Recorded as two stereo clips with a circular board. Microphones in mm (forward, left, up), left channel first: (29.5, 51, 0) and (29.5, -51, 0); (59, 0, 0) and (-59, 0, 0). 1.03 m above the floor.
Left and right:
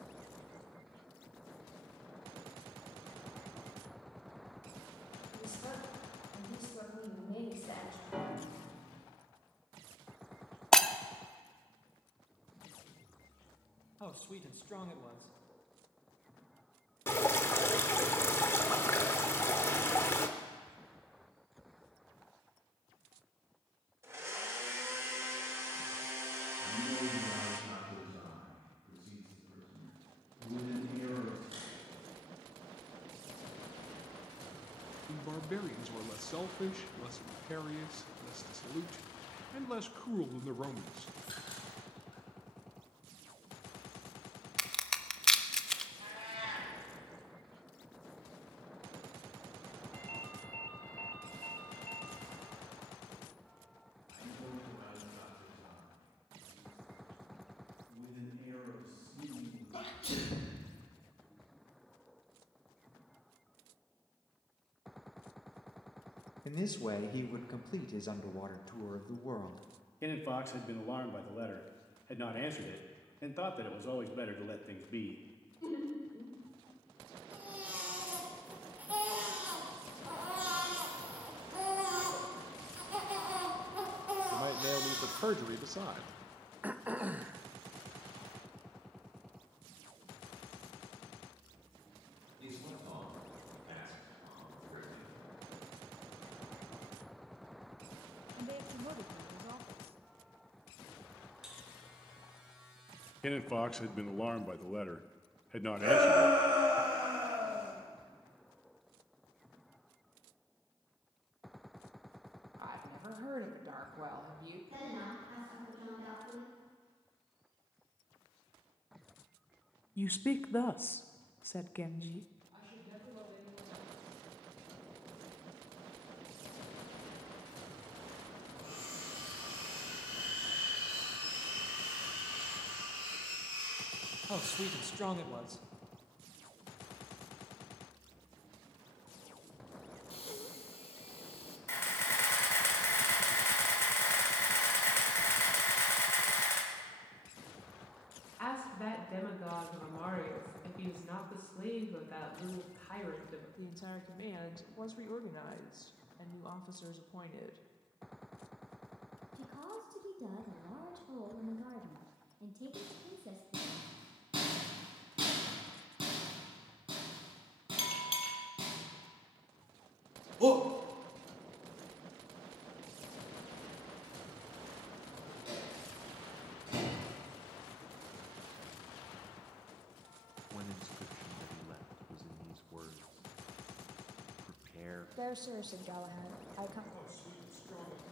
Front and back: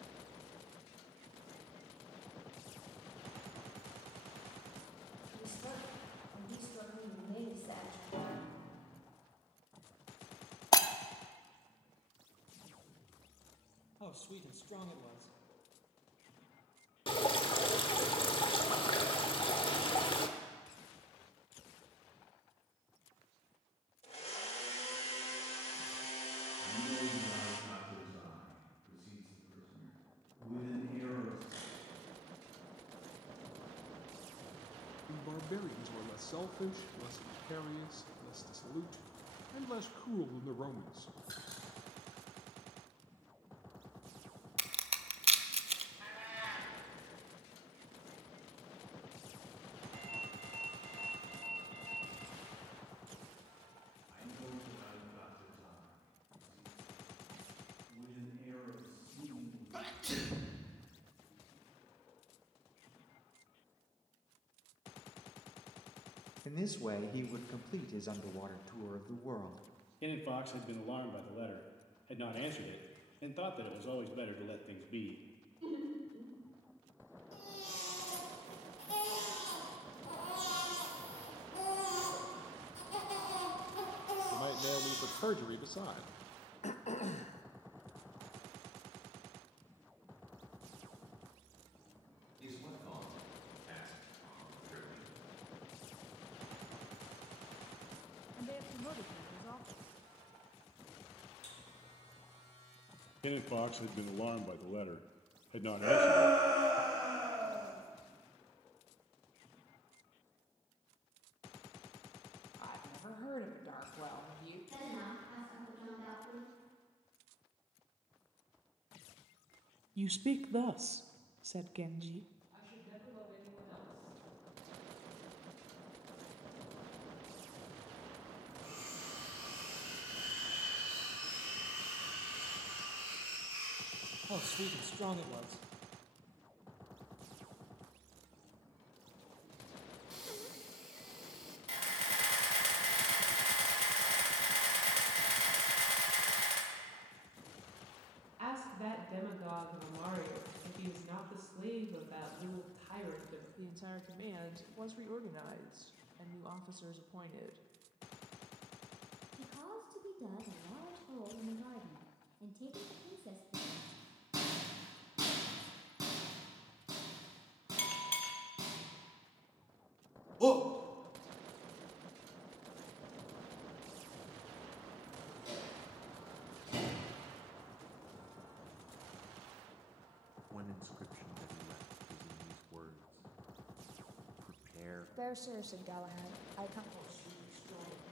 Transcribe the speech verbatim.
This one and this one will make sense. How sweet and strong it was. Barbarians were less selfish, less imperious, less dissolute, and less cruel than the Romans. In this way, he would complete his underwater tour of the world. Kenneth Fox had been alarmed by the letter, had not answered it, and thought that it was always better to let things be. He might nail me for perjury beside. Kenneth Fox had been alarmed by the letter, had not answered it. I've never heard of a dark well, have you? You speak thus, said Genji. I should never love anyone else. How sweet and strong it was. Ask that demagogue Mario if he is not the slave of that little tyrant. The entire command was reorganized and new officers appointed. He caused to be dug a large hole in the garden and taken the princess there. Oh! One inscription that he left was in these words. Prepare. Fair sir, said Galahad. I come. Oh, sweet and strong.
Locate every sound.
5.3 s a woman speaking: 50° left, 4 m
8.1 s a piano: 5° right, 3 m
10.7 s breaking glass: 10° left, 0.6 m
14.0 s a man speaking: 20° left, 1.2 m
17.1 s dripping: 30° left, 1.0 m
24.0 s a blender: 25° right, 1.7 m
26.6 s a man speaking: 90° right, 7 m
31.5 s a camera shutter: 65° right, 6.5 m
35.1 s a man speaking: 10° left, 0.5 m
41.2 s a crack: 55° left, 4 m
44.6 s a crack: 175° left, 0.6 m
46.0 s a cat meowing: 105° right, 2.5 m
49.9 s a ringtone: 160° left, 1.6 m
54.1 s a man speaking: 105° right, 9.5 m
59.7 s a sneeze: 90° left, 1.8 m
66.5 s a man speaking: 50° left, 1.1 m
70.0 s a man speaking: 30° left, 1.5 m
75.6 s laughter: 145° left, 3 m
77.3 s a baby crying: 15° right, 2.5 m
84.3 s a man speaking: 40° right, 0.6 m
86.6 s throat clearing: 15° right, 0.5 m
92.4 s a man speaking: 95° right, 7.5 m
98.4 s a woman speaking: 75° right, 0.5 m
101.4 s a buzzer: 5° right, 3.5 m
103.2 s a man speaking: 5° left, 0.6 m
105.8 s a shout: 125° right, 5 m
112.6 s a woman speaking: 45° right, 1.6 m
114.7 s a woman speaking: 105° right, 7.5 m
120.0 s a woman speaking: 160° left, 0.5 m
122.5 s a woman speaking: 125° right, 8 m
128.6 s cutlery clinking: 115° right, 6.5 m
134.3 s a man speaking: 175° left, 0.9 m
140.1 s breathing: 95° left, 1.0 m
141.7 s a camera shutter: 155° left, 1.9 m
148.4 s a woman speaking: 160° left, 1.6 m
153.6 s a woman speaking: 130° left, 1.0 m
159.3 s a woman speaking: 135° right, 1.2 m
162.7 s a rattle: 120° right, 5 m
167.8 s a bell: 70° left, 1.6 m
170.4 s a shout: 85° right, 1.5 m
175.4 s a microwave: 125° right, 8 m
180.5 s a man speaking: 150° right, 0.6 m
185.2 s a woman speaking: 125° right, 0.8 m
186.9 s a man speaking: 150° left, 3.5 m